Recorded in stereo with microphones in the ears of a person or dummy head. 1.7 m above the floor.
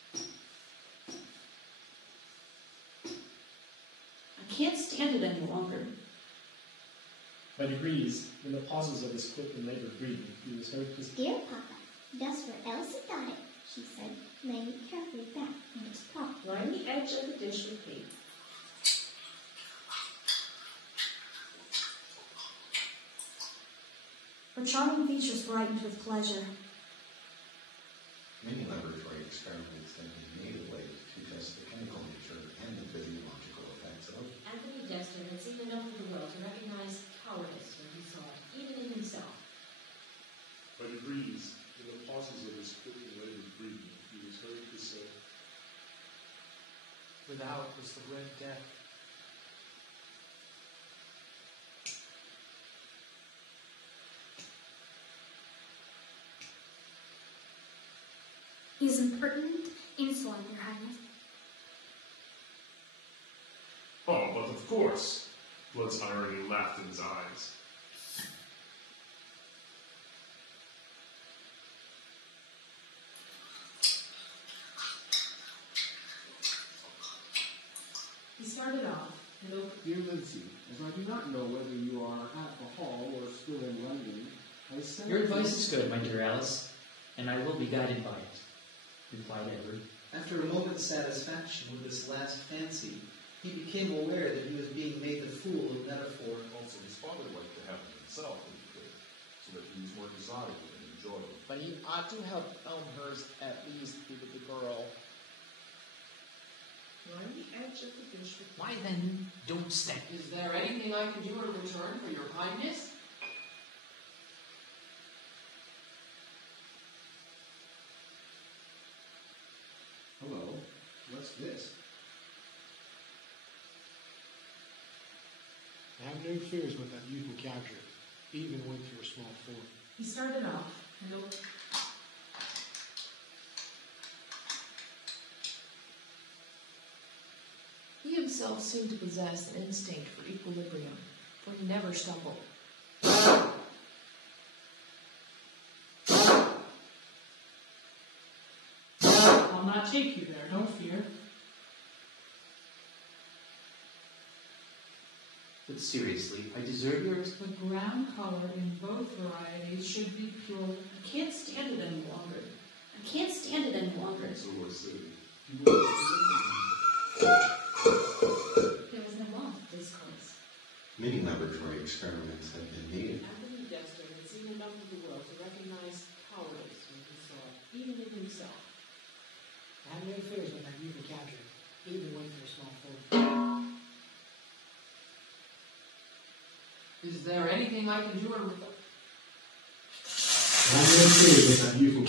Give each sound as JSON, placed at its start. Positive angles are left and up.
{"t": 0.1, "sound": "a squeak", "side_deg": 10, "distance_m": 1.3}
{"t": 4.4, "sound": "a woman speaking", "side_deg": -40, "distance_m": 1.2}
{"t": 7.6, "sound": "a man speaking", "side_deg": 45, "distance_m": 1.6}
{"t": 11.2, "sound": "a woman speaking", "side_deg": 10, "distance_m": 0.6}
{"t": 16.4, "sound": "a woman speaking", "side_deg": 35, "distance_m": 1.5}
{"t": 18.1, "sound": "chewing", "side_deg": 40, "distance_m": 1.6}
{"t": 24.6, "sound": "a woman speaking", "side_deg": -20, "distance_m": 0.7}
{"t": 28.4, "sound": "a man speaking", "side_deg": 20, "distance_m": 1.3}
{"t": 34.5, "sound": "a woman speaking", "side_deg": -45, "distance_m": 1.4}
{"t": 40.8, "sound": "a man speaking", "side_deg": 40, "distance_m": 1.6}
{"t": 47.3, "sound": "a man speaking", "side_deg": -20, "distance_m": 0.8}
{"t": 51.9, "sound": "a finger snap", "side_deg": 5, "distance_m": 0.6}
{"t": 58.8, "sound": "a woman speaking", "side_deg": 65, "distance_m": 0.7}
{"t": 64.1, "sound": "a man speaking", "side_deg": 35, "distance_m": 0.5}
{"t": 67.9, "sound": "a whoosh", "side_deg": 45, "distance_m": 1.6}
{"t": 73.2, "sound": "chewing", "side_deg": 55, "distance_m": 1.5}
{"t": 78.4, "sound": "a woman speaking", "side_deg": 35, "distance_m": 1.5}
{"t": 79.8, "sound": "a man speaking", "side_deg": 45, "distance_m": 1.7}
{"t": 85.1, "sound": "a man speaking", "side_deg": 35, "distance_m": 0.6}
{"t": 90.1, "sound": "a man speaking", "side_deg": -35, "distance_m": 1.6}
{"t": 96.5, "sound": "a man speaking", "side_deg": -20, "distance_m": 0.8}
{"t": 101.5, "sound": "a woman speaking", "side_deg": 25, "distance_m": 0.5}
{"t": 107.0, "sound": "a woman speaking", "side_deg": -55, "distance_m": 1.2}
{"t": 108.6, "sound": "a man speaking", "side_deg": 50, "distance_m": 0.5}
{"t": 110.1, "sound": "a woman speaking", "side_deg": -35, "distance_m": 1.5}
{"t": 113.2, "sound": "a piano", "side_deg": -15, "distance_m": 0.7}
{"t": 120.2, "sound": "a man speaking", "side_deg": -45, "distance_m": 1.5}
{"t": 126.0, "sound": "a man speaking", "side_deg": -5, "distance_m": 0.5}
{"t": 130.0, "sound": "a woman speaking", "side_deg": -70, "distance_m": 1.1}
{"t": 131.3, "sound": "crushing", "side_deg": 70, "distance_m": 1.2}
{"t": 138.0, "sound": "a woman speaking", "side_deg": -50, "distance_m": 0.5}
{"t": 143.0, "sound": "a drill", "side_deg": -55, "distance_m": 1.2}
{"t": 149.5, "sound": "a woman speaking", "side_deg": 40, "distance_m": 1.5}
{"t": 155.7, "sound": "a man speaking", "side_deg": 25, "distance_m": 0.8}
{"t": 157.4, "sound": "a woman speaking", "side_deg": 25, "distance_m": 0.7}
{"t": 160.9, "sound": "a woman speaking", "side_deg": -25, "distance_m": 1.5}
{"t": 162.9, "sound": "a woman speaking", "side_deg": -40, "distance_m": 1.2}
{"t": 164.3, "sound": "a man speaking", "side_deg": 60, "distance_m": 1.1}
{"t": 165.7, "sound": "a scream", "side_deg": 40, "distance_m": 0.9}
{"t": 168.9, "sound": "a woman speaking", "side_deg": -55, "distance_m": 0.7}
{"t": 171.0, "sound": "a man speaking", "side_deg": 45, "distance_m": 1.6}
{"t": 173.2, "sound": "a woman speaking", "side_deg": 40, "distance_m": 1.0}
{"t": 179.8, "sound": "a man speaking", "side_deg": 0, "distance_m": 1.0}
{"t": 183.1, "sound": "a snare drum", "side_deg": 55, "distance_m": 1.4}
{"t": 187.0, "sound": "a woman speaking", "side_deg": -55, "distance_m": 1.2}
{"t": 188.6, "sound": "crumpling", "side_deg": 0, "distance_m": 1.4}
{"t": 190.7, "sound": "a man speaking", "side_deg": -40, "distance_m": 1.1}